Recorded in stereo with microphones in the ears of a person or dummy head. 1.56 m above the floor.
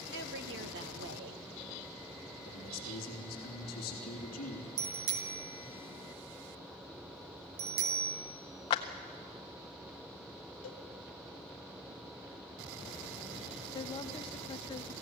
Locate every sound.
0.1 s a woman speaking: 70° right (ahead or behind), 1.8 m
2.5 s a man speaking: 45° left (ahead or behind), 3 m
4.8 s a bicycle bell: 75° right (ahead or behind), 3.5 m
8.7 s a clap: 25° left (ahead or behind), 0.7 m
10.6 s a cowbell: 85° left, 1.8 m
13.7 s a woman speaking: 30° left (ahead or behind), 0.8 m